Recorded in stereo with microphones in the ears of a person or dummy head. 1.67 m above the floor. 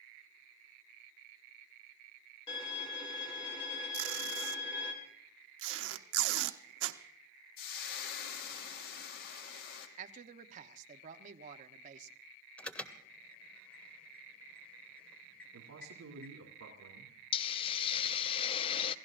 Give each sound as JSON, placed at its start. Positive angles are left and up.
{"t": 2.5, "sound": "a violin", "side_deg": 25, "distance_m": 3.0}
{"t": 3.9, "sound": "tape being pulled", "side_deg": -75, "distance_m": 0.8}
{"t": 7.6, "sound": "frying", "side_deg": 55, "distance_m": 1.9}
{"t": 10.0, "sound": "a man speaking", "side_deg": -45, "distance_m": 1.0}
{"t": 12.6, "sound": "an alarm", "side_deg": 10, "distance_m": 1.2}
{"t": 15.5, "sound": "a man speaking", "side_deg": -80, "distance_m": 2.5}
{"t": 17.3, "sound": "a hiss", "side_deg": 30, "distance_m": 0.6}